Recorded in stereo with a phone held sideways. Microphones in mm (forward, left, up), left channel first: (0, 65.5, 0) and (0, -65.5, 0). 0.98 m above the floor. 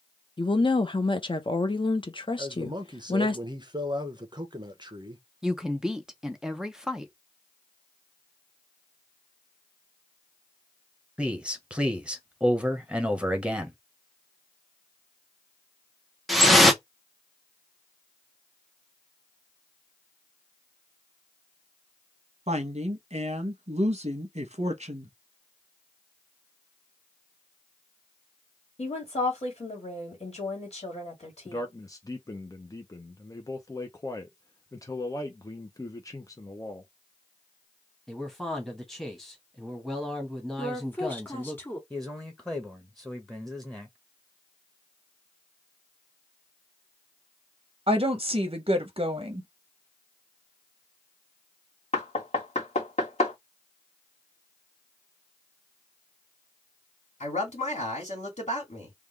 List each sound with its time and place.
0.4 s a woman speaking: 40° left (ahead or behind), 0.7 m
2.4 s a man speaking: 35° right (ahead or behind), 0.8 m
5.4 s a woman speaking: 5° right (ahead or behind), 0.7 m
11.2 s a man speaking: 10° right (ahead or behind), 1.0 m
16.3 s dripping: centre (ahead or behind), 0.7 m
22.5 s a woman speaking: 60° right (ahead or behind), 1.0 m
28.8 s a woman speaking: 60° left (ahead or behind), 2 m
31.4 s a man speaking: 25° left (ahead or behind), 0.7 m
38.1 s a man speaking: 5° left (ahead or behind), 1.1 m
40.6 s a woman speaking: 15° left (ahead or behind), 1.7 m
41.9 s a man speaking: 5° left (ahead or behind), 0.9 m
47.9 s a woman speaking: 45° right (ahead or behind), 0.6 m
51.9 s knocking: 60° left (ahead or behind), 1.6 m
57.2 s a man speaking: 70° left (ahead or behind), 2 m